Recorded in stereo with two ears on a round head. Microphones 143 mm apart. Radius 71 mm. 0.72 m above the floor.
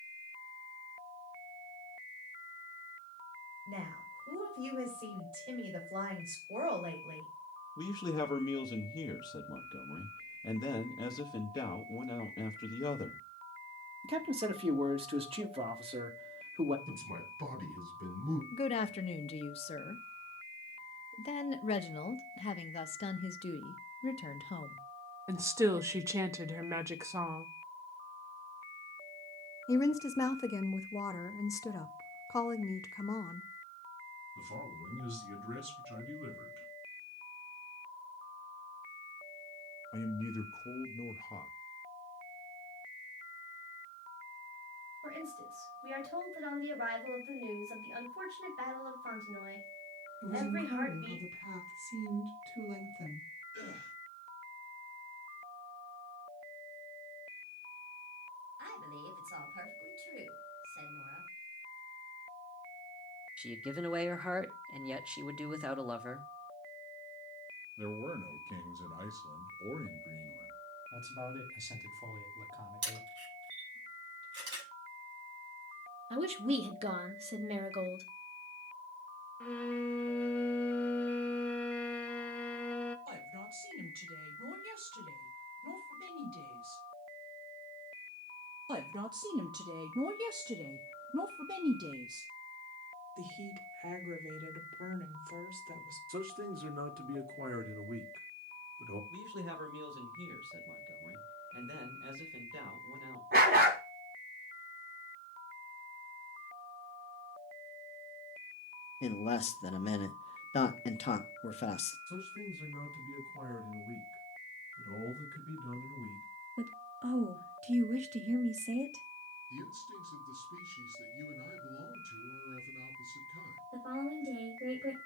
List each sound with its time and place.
3.7 s a woman speaking: 50° right (ahead or behind), 3 m
7.8 s a man speaking: 25° left (ahead or behind), 0.9 m
14.0 s a man speaking: 35° right (ahead or behind), 1.3 m
16.9 s a man speaking: 60° right (ahead or behind), 2.5 m
18.5 s a woman speaking: 40° left (ahead or behind), 0.7 m
25.3 s a woman speaking: 20° right (ahead or behind), 0.7 m
29.7 s a woman speaking: 20° left (ahead or behind), 0.6 m
34.4 s a man speaking: 85° right, 4.5 m
39.9 s a man speaking: 20° left (ahead or behind), 0.9 m
45.0 s a woman speaking: 75° right (ahead or behind), 4 m
50.2 s a woman speaking: 45° right (ahead or behind), 3 m
53.5 s a gasp: 75° right (ahead or behind), 6.5 m
58.6 s a woman speaking: 65° right (ahead or behind), 5.5 m
63.4 s a man speaking: 5° right (ahead or behind), 0.8 m
67.8 s a man speaking: 20° right (ahead or behind), 1.0 m
70.9 s a man speaking: 20° right (ahead or behind), 2 m
72.8 s a camera shutter: 80° right, 6.5 m
76.1 s a woman speaking: 40° right (ahead or behind), 1.3 m
79.4 s a violin: 10° left (ahead or behind), 0.6 m
83.1 s a woman speaking: 65° right (ahead or behind), 5 m
88.7 s a woman speaking: 30° right (ahead or behind), 0.8 m
93.2 s a woman speaking: 55° right (ahead or behind), 1.8 m
96.1 s a man speaking: 60° right (ahead or behind), 1.7 m
99.1 s a man speaking: 80° right, 2.5 m
103.3 s a dog barking: 65° right (ahead or behind), 2 m
109.0 s a man speaking: 40° left (ahead or behind), 0.8 m
112.1 s a man speaking: 75° right (ahead or behind), 3.5 m
116.6 s a woman speaking: 45° right (ahead or behind), 1.0 m
119.5 s a man speaking: 60° right (ahead or behind), 7 m
123.7 s a woman speaking: 70° right (ahead or behind), 4 m